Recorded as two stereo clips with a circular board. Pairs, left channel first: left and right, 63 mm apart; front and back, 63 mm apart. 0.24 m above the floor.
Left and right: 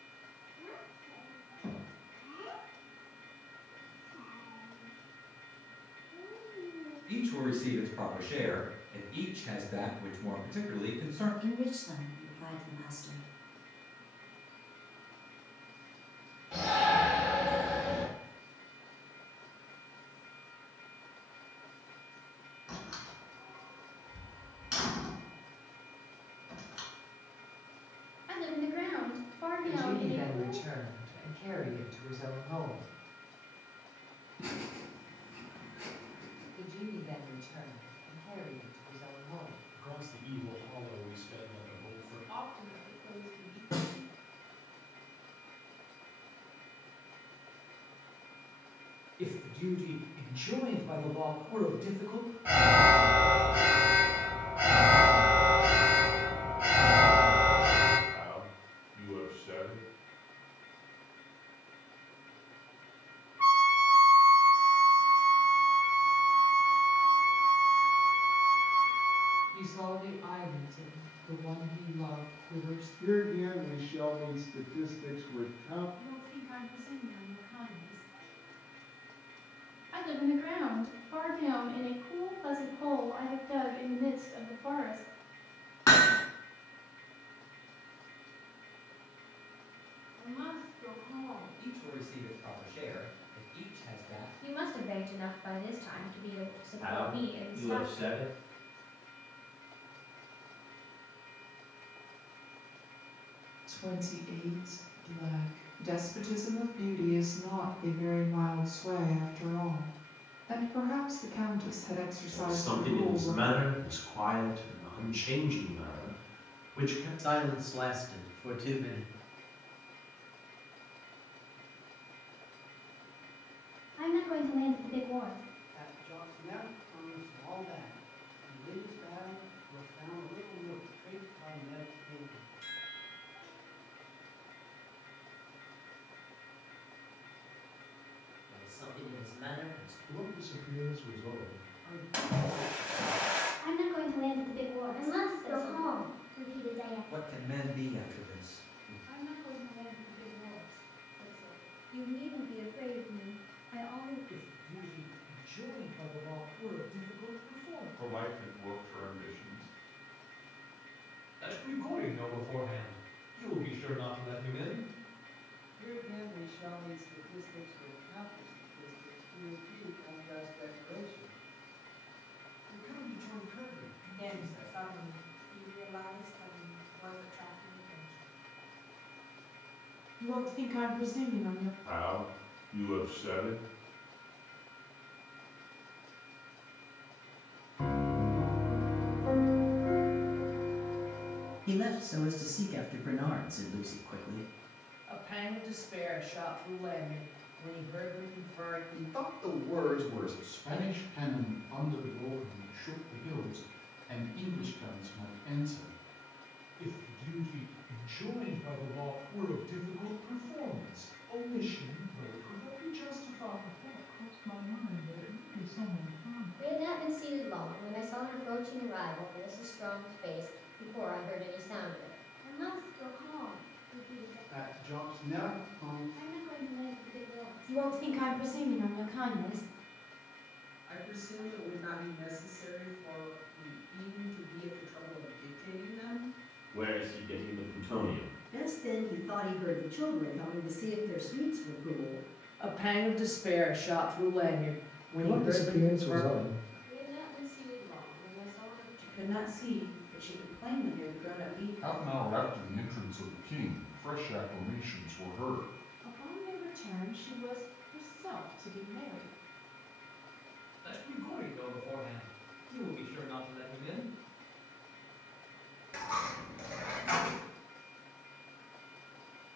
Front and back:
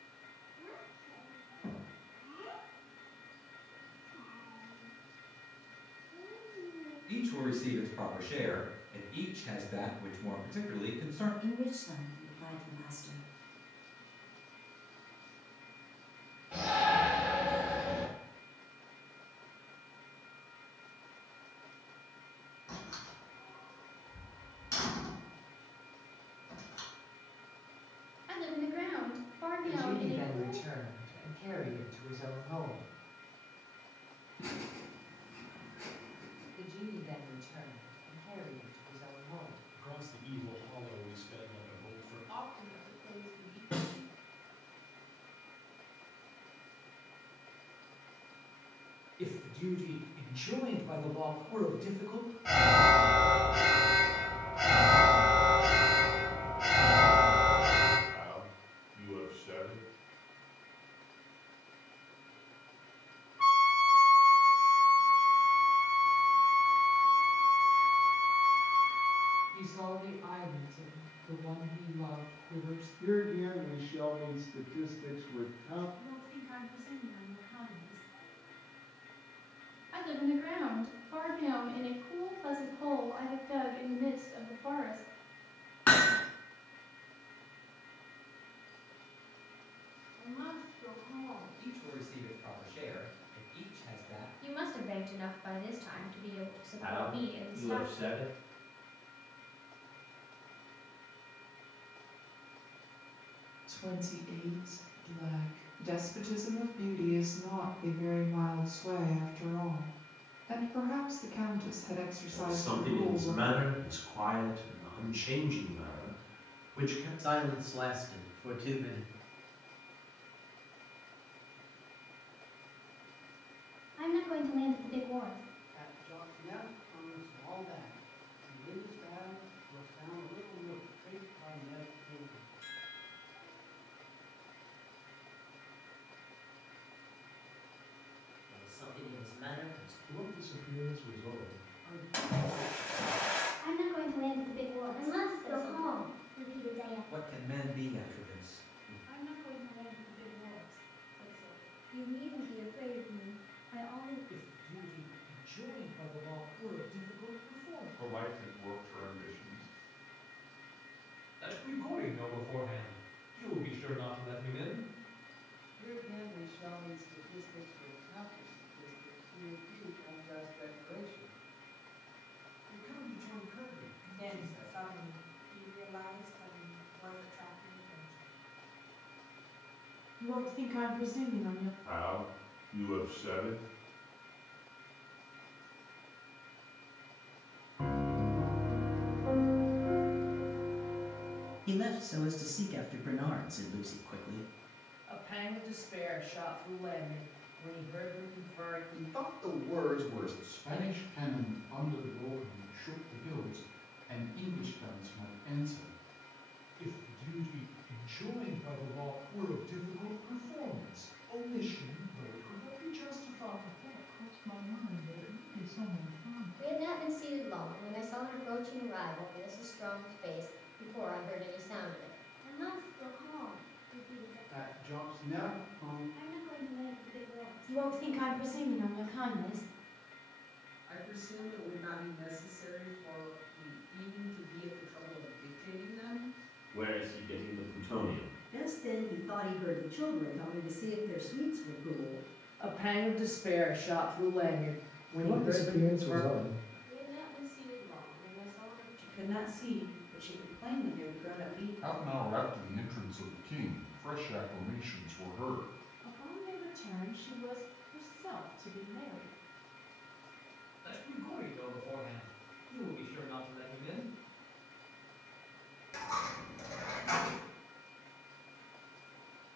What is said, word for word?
Each will receive its proper share, and each has that which more particularly concerns. Enrich them, replied the master. I live in the ground, far The down in genie a then hole. returned and carried him to his own home. The genie then returned and carried him to his own home. Across the evil hollow we sped like a bolt for optimistic place to be. If the duty enjoined by the law were of difficult... How? You have started? He saw the eyelids of the one he loved quivers. Here again we shall need statistics with count... You'll think I'm presuming on your kindness. I live in the ground, far down in a cool, pleasant hole I have dug in the midst of the forest. I must go home. Each will receive its proper share, and each has that. You must have banked enough by this time to be able to support How? me in the You have seven? Twenty-eight, black. Despotism of beauty is not a very mild sway after all. And perhaps the Countess had exercised There was something in his manner, his quiet and unchanging manner, which kept... Silence lasted for two minutes. I'm not going to land at the big wharf. Captain Jacques on the small band. When the wind is bad, we'll sound a little note traced by Ned King. There was something in his manner, his... The boat disappears was over. I'm not going to land at the big wharf. I must go home, repeated Diana. What can men be after this? I'm not going to land at the big wharves, said Sylvia. You needn't be afraid of me. I always... If the duty enjoined by the law were of difficult to perform. Polite and dwarfed her ambitions. Let Grigori know beforehand. You'll be sure not to let him in. Here again we shall need statistics with counter statistics to refute unjust declaration. We're coming to join Kirby. Then suddenly he realized that he was attracting attention. You won't think I'm presuming on your... How? You have started? He left so as to seek after Bernard, said Lucy quickly. A pang of despair shot through Lanyard when he heard them conferring. He thought the words were Spanish cannon thundered locally, shook the hills, and English guns might answer. If the duty enjoined by the law were of difficult performance, omission, though it could not be justified. That crossed my mind that it might be someone from... We had not been seated long when I saw an approaching arrival on Missus Strong's face before I heard any sound of it. I must go home, repeated Captain Jacques on... I'm not going to land at the big wharf. You won't think I'm presuming on your kindness. I presume it would not be necessary for me even to be at the trouble of dictating them? Where is he getting the plutonium? Just then he thought he heard the children coming to see if their sweets were cool. A pang of despair shot through Lanyard when he heard them confer... We had not been seated long when I saw an... She could not see, but she could plainly hear the grown-up beat. Half an hour after the entrance of the king, fresh acclamations were heard. Upon their return, she was herself to be married. Let Grigori know beforehand. You'll be sure not to let him in.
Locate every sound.
0.6 s a child speaking: 150° left, 1.0 m; by 7.0 s straight ahead, 3 m
7.1 s a man speaking: 55° right, 1.6 m
11.4 s a woman speaking: 15° left, 1.4 m
16.5 s a shout: 155° right, 1.6 m
22.7 s a door slam: 10° right, 1.6 m
28.3 s a woman speaking: 115° left, 1.0 m
29.6 s a woman speaking: 15° right, 1.9 m
34.4 s laughter: 25° right, 1.7 m
36.6 s a woman speaking: 115° left, 1.2 m
39.8 s a man speaking: 55° right, 1.0 m
42.3 s a woman speaking: 115° right, 1.0 m
43.7 s a snare drum: 65° left, 0.8 m
49.2 s a man speaking: 65° right, 1.0 m
52.5 s an alarm: 90° right, 0.7 m
58.1 s a man speaking: 110° right, 1.3 m
63.4 s a trumpet: 120° right, 1.4 m
69.5 s a woman speaking: 170° left, 1.5 m
73.0 s a man speaking: 5° left, 1.0 m
76.0 s a woman speaking: 125° right, 1.7 m
79.9 s a woman speaking: 125° right, 1.5 m
85.9 s hammering: 60° left, 0.6 m
90.2 s a woman speaking: 10° right, 2.0 m
91.6 s a man speaking: 90° left, 1.6 m
94.4 s a woman speaking: 100° left, 1.1 m
96.8 s a man speaking: 160° right, 1.3 m
103.7 s a woman speaking: 5° right, 1.3 m
105.8 s a woman speaking: straight ahead, 1.3 m
112.3 s a man speaking: 160° left, 1.7 m
117.2 s a man speaking: 165° left, 1.0 m
124.0 s a woman speaking: 95° left, 1.3 m
125.7 s a man speaking: 40° left, 1.1 m
132.6 s a chime: straight ahead, 1.8 m
138.5 s a man speaking: 130° right, 1.3 m
140.0 s a man speaking: 35° left, 1.9 m
142.1 s a splash: 40° right, 0.7 m
143.6 s a woman speaking: 150° right, 1.6 m
145.0 s a woman speaking: 170° left, 1.0 m
147.1 s a man speaking: 145° right, 1.1 m
149.1 s a woman speaking: 120° right, 1.0 m
151.9 s a woman speaking: straight ahead, 0.9 m
154.3 s a man speaking: 40° right, 1.5 m
158.0 s a man speaking: 55° right, 1.6 m
161.4 s a man speaking: 55° left, 1.6 m
165.8 s a man speaking: 110° right, 0.9 m
172.7 s a man speaking: 125° right, 1.1 m
174.0 s a woman speaking: 30° right, 1.5 m
180.2 s a woman speaking: straight behind, 0.9 m
181.8 s a man speaking: 20° left, 1.3 m
187.8 s a piano: 140° left, 1.3 m
191.7 s a man speaking: 85° right, 1.4 m
195.1 s a woman speaking: 15° right, 1.3 m
198.9 s a man speaking: 70° right, 1.3 m
200.4 s a man speaking: 35° left, 1.9 m
206.8 s a man speaking: 90° left, 1.6 m
213.6 s a woman speaking: 155° left, 1.7 m
216.6 s a woman speaking: 75° right, 0.9 m
222.4 s a woman speaking: 5° right, 1.1 m
224.5 s a man speaking: 20° right, 1.8 m
226.1 s a woman speaking: 65° right, 1.3 m
227.7 s a woman speaking: 50° right, 1.0 m
230.9 s a woman speaking: 160° left, 1.6 m
236.7 s a man speaking: 35° right, 1.8 m
238.5 s a woman speaking: 40° left, 2.0 m
242.6 s a woman speaking: 5° left, 1.0 m
245.2 s a man speaking: 170° right, 1.1 m
246.9 s a woman speaking: 135° left, 1.2 m
249.0 s a woman speaking: 70° left, 1.5 m
251.8 s a man speaking: 115° left, 1.2 m
256.0 s a woman speaking: 20° right, 1.9 m
260.8 s a man speaking: 20° left, 1.8 m
265.9 s a dropped coin: 25° right, 1.3 m